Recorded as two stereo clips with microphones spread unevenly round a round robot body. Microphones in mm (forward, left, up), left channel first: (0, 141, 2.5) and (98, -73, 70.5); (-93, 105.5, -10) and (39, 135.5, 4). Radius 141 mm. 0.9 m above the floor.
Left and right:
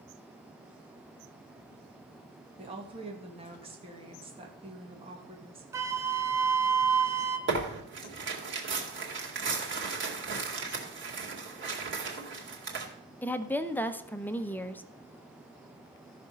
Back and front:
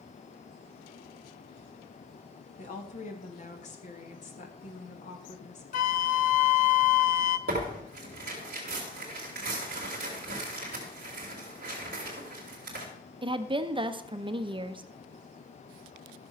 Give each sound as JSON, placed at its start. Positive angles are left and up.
{"t": 2.6, "sound": "a woman speaking", "azimuth_deg": -145, "distance_m": 1.5}
{"t": 5.7, "sound": "a flute", "azimuth_deg": -155, "distance_m": 0.5}
{"t": 7.5, "sound": "tearing paper", "azimuth_deg": -25, "distance_m": 2.0}
{"t": 13.2, "sound": "a woman speaking", "azimuth_deg": 55, "distance_m": 0.8}